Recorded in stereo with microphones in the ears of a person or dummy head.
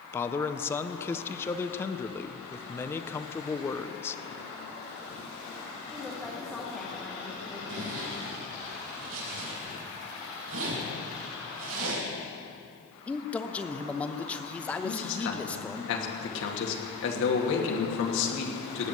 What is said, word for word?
Father and son kissed each other tenderly with many comfortable words. In dodging him among the trees, I was heedless for a moment, asked the Countess, as though awakening from sleep to the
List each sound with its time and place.
0.1 s a man speaking: 10° left (ahead or behind), 0.7 m
5.9 s a woman speaking: 5° left (ahead or behind), 2 m
7.7 s a zipper: 80° right, 4 m
13.1 s a man speaking: 5° left (ahead or behind), 0.8 m
14.8 s a man speaking: 70° left (ahead or behind), 2.5 m